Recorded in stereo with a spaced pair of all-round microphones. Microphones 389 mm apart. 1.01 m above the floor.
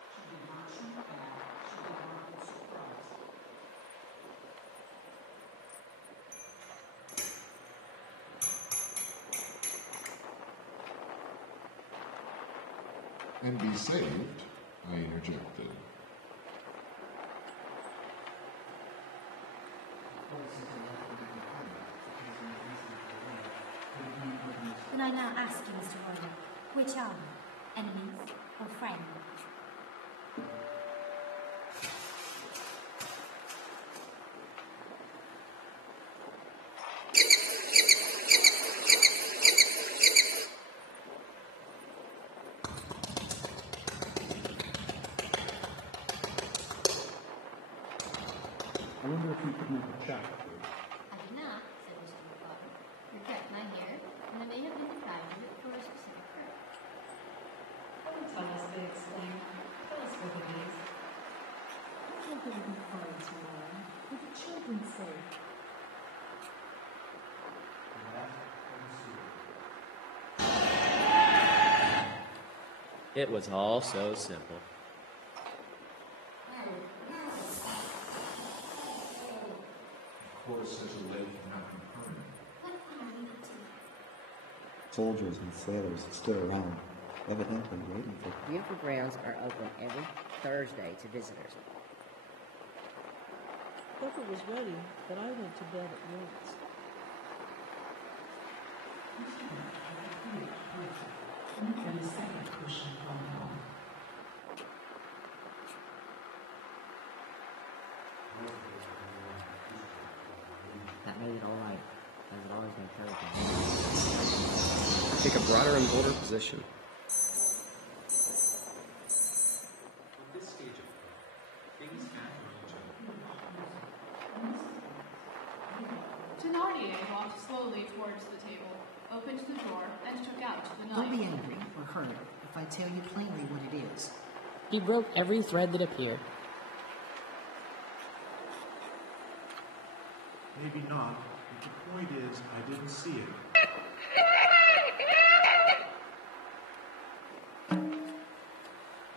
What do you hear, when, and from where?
0.1 s a woman speaking: 90° left, 9 m
6.3 s a bicycle bell: 15° left (ahead or behind), 6.5 m
10.1 s a finger snap: 65° left (ahead or behind), 1.5 m
13.4 s a man speaking: 60° left (ahead or behind), 1.0 m
20.1 s a man speaking: 60° left (ahead or behind), 4 m
24.9 s a woman speaking: 75° right (ahead or behind), 1.4 m
30.4 s a guitar: 35° left (ahead or behind), 2.5 m
31.7 s crumpling: 45° right (ahead or behind), 3 m
37.1 s an alarm: 25° right (ahead or behind), 0.7 m
42.6 s a clap: 10° left (ahead or behind), 2.5 m
49.0 s a man speaking: 10° left (ahead or behind), 1.5 m
51.1 s a woman speaking: 55° left (ahead or behind), 2.0 m
58.0 s a woman speaking: 15° left (ahead or behind), 5.5 m
62.1 s a woman speaking: 5° right (ahead or behind), 1.8 m
67.9 s a man speaking: 10° right (ahead or behind), 5 m
70.4 s a shout: 40° left (ahead or behind), 2 m
73.2 s a man speaking: centre (ahead or behind), 0.7 m
76.5 s a cough: 80° left, 6 m
80.2 s a man speaking: 85° left, 6 m
82.6 s a woman speaking: 50° left (ahead or behind), 4.5 m
84.9 s a man speaking: 15° left (ahead or behind), 1.2 m
88.4 s a man speaking: 25° right (ahead or behind), 0.6 m
94.0 s a woman speaking: 15° right (ahead or behind), 0.6 m
99.2 s a woman speaking: 60° left (ahead or behind), 5 m
101.8 s a woman speaking: 20° right (ahead or behind), 4 m
108.3 s a man speaking: 60° left (ahead or behind), 6 m
111.0 s a man speaking: 40° left (ahead or behind), 0.7 m
113.3 s a bird: 75° left (ahead or behind), 4.5 m
115.1 s a man speaking: 30° right (ahead or behind), 0.5 m
117.1 s an alarm: 65° left (ahead or behind), 6 m
120.2 s a man speaking: 30° left (ahead or behind), 3 m
121.9 s a woman speaking: 85° left, 6.5 m
126.4 s a woman speaking: 65° left (ahead or behind), 2.5 m
130.9 s a man speaking: 45° right (ahead or behind), 1.2 m
134.7 s a man speaking: 15° left (ahead or behind), 0.5 m
140.6 s a man speaking: 40° right (ahead or behind), 1.9 m
143.6 s a scream: 25° left (ahead or behind), 0.7 m
147.7 s a snare drum: 5° left (ahead or behind), 0.5 m